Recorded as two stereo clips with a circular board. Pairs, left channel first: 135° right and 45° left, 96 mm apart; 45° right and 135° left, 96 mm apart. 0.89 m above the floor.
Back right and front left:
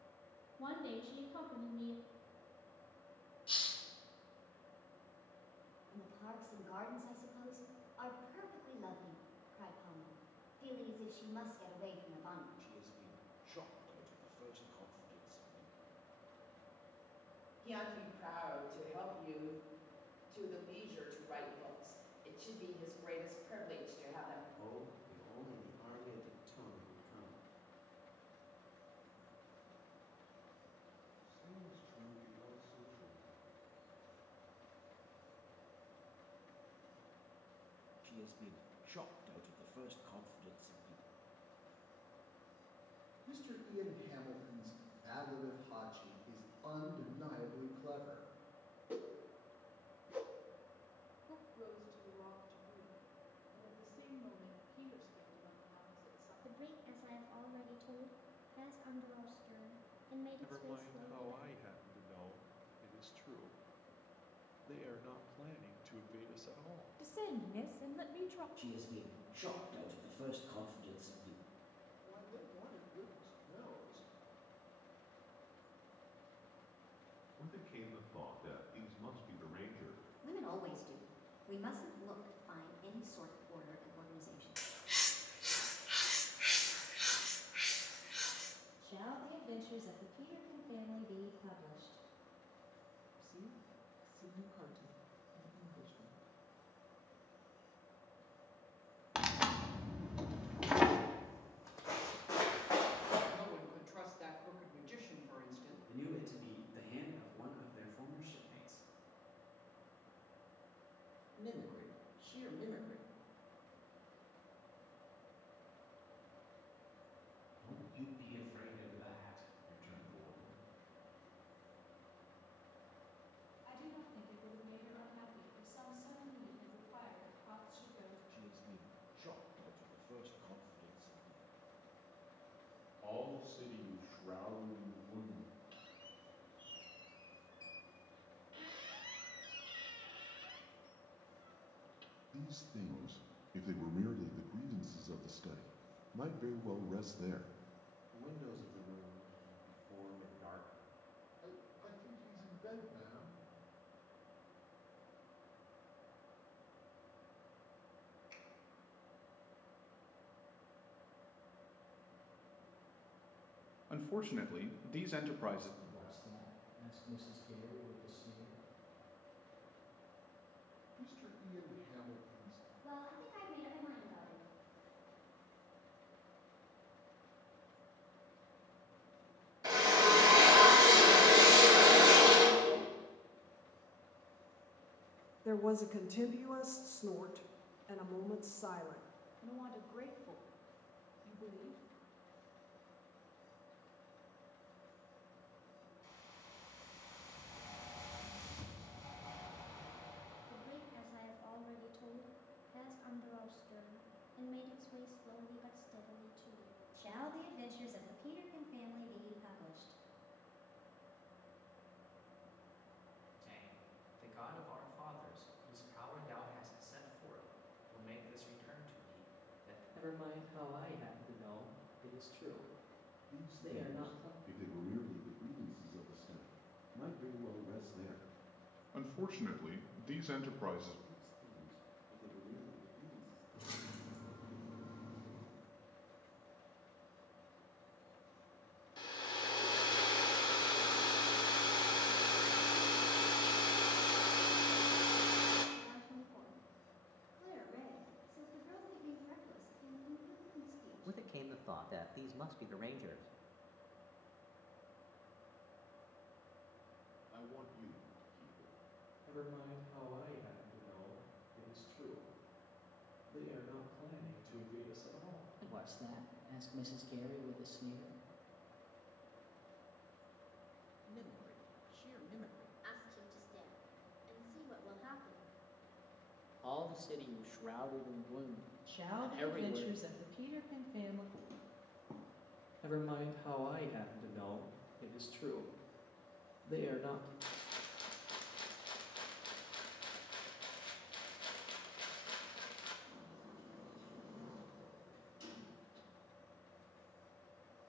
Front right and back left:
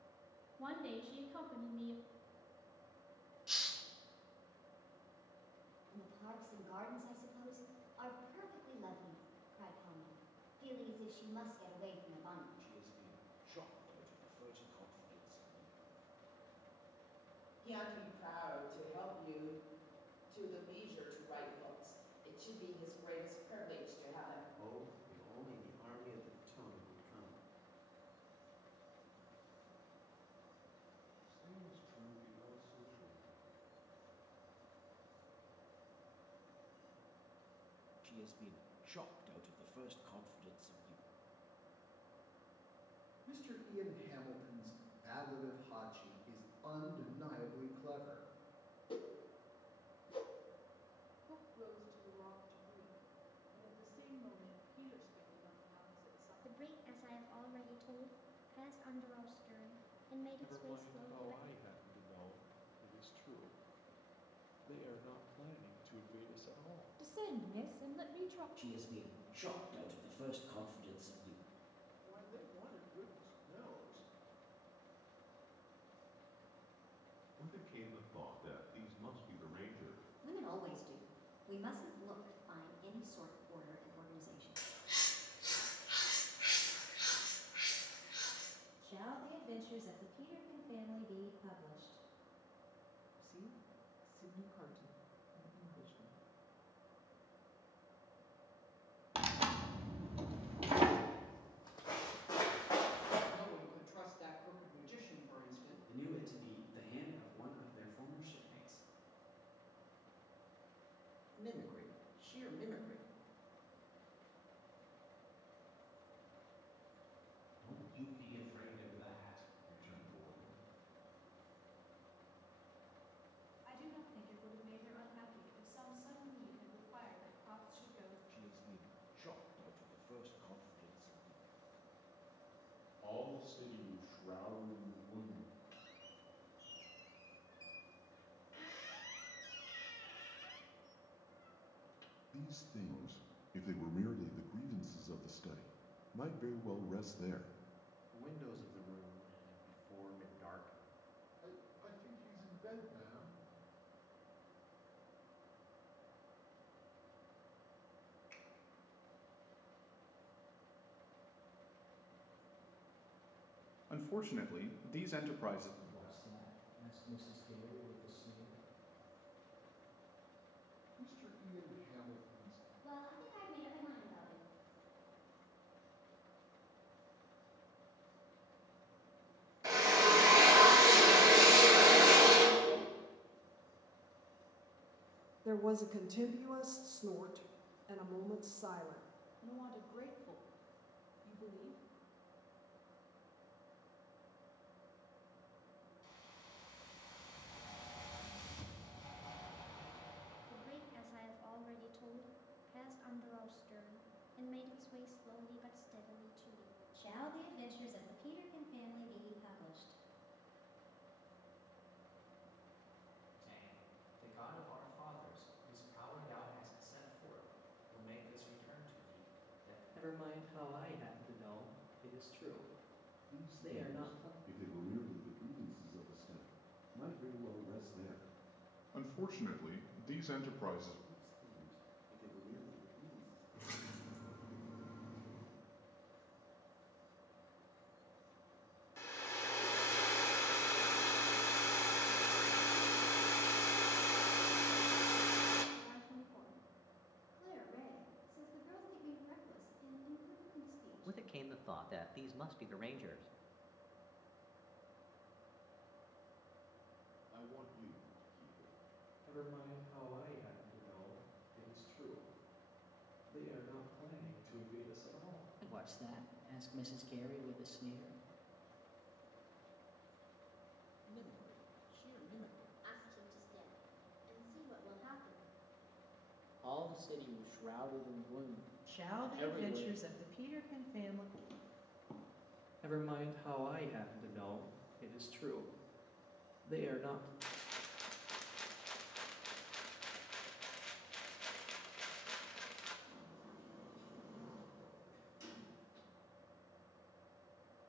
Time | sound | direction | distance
0.6 | a woman speaking | 150° right | 1.7 m
3.5 | a hiss | 140° right | 0.7 m
5.9 | a woman speaking | 160° left | 2.5 m
12.6 | a man speaking | 130° left | 4 m
17.6 | a woman speaking | 55° right | 5 m
24.6 | a man speaking | 160° right | 2.5 m
31.2 | a man speaking | 110° left | 3 m
38.0 | a man speaking | 75° left | 0.7 m
43.2 | a man speaking | 90° left | 3.5 m
48.9 | a whoosh | 25° right | 0.9 m
51.3 | a woman speaking | 175° right | 1.9 m
56.4 | a woman speaking | 50° left | 1.5 m
60.4 | a man speaking | 40° right | 0.8 m
67.0 | a woman speaking | 165° left | 0.8 m
68.6 | a man speaking | 100° left | 1.9 m
72.0 | a man speaking | 170° right | 1.8 m
77.4 | a man speaking | 155° left | 2.5 m
80.2 | a woman speaking | 165° left | 2.0 m
84.6 | a bird | 45° right | 0.7 m
88.8 | a woman speaking | 80° left | 4 m
93.2 | a woman speaking | 20° left | 1.2 m
99.2 | tearing paper | 125° left | 0.9 m
101.1 | footsteps | 75° right | 1.7 m
103.3 | a woman speaking | 40° right | 3 m
105.9 | a man speaking | 80° right | 3 m
111.3 | a man speaking | 135° right | 3 m
117.6 | a man speaking | 80° right | 5 m
123.7 | a woman speaking | 150° right | 3 m
128.3 | a man speaking | 35° left | 0.8 m
133.0 | a man speaking | 65° right | 3.5 m
135.7 | a squeak | 10° left | 0.7 m
142.3 | a man speaking | 5° left | 0.8 m
148.1 | a man speaking | 45° left | 1.7 m
151.4 | a man speaking | straight behind | 4 m
158.3 | a finger snap | 15° left | 1.7 m
163.9 | a man speaking | 75° right | 0.8 m
165.8 | a man speaking | 45° right | 5.5 m
171.0 | a man speaking | 130° left | 2.0 m
172.8 | a woman speaking | 75° right | 4.5 m
179.6 | a drill | 90° left | 1.1 m
185.4 | a woman speaking | 165° left | 0.9 m
189.4 | a woman speaking | 65° right | 1.3 m
196.0 | a whoosh | 85° right | 1.5 m
200.5 | a woman speaking | 135° right | 1.3 m
206.9 | a woman speaking | 15° right | 1.7 m
213.4 | a man speaking | 45° right | 4 m
219.9 | a man speaking | 70° left | 1.2 m
223.3 | a man speaking | 110° left | 1.6 m
228.9 | a man speaking | 30° right | 0.9 m
231.1 | a man speaking | 70° left | 2.5 m
233.5 | a splash | 115° right | 2.5 m
239.0 | a hair dryer | 105° right | 0.8 m
245.8 | a woman speaking | 85° right | 2.5 m
251.1 | a man speaking | 60° left | 0.7 m
257.3 | a man speaking | 145° left | 2 m
259.3 | a man speaking | 105° right | 4.5 m
265.6 | a man speaking | 55° left | 1.3 m
271.1 | a man speaking | 45° right | 1.3 m
272.8 | a woman speaking | 130° left | 2.5 m
276.6 | a man speaking | 145° left | 1.0 m
278.9 | a woman speaking | 75° left | 1.2 m
281.3 | footsteps | 30° left | 1.0 m
282.8 | a man speaking | 150° right | 1.1 m
287.4 | a rattle | 125° right | 0.9 m
293.1 | a sliding door | 80° left | 3 m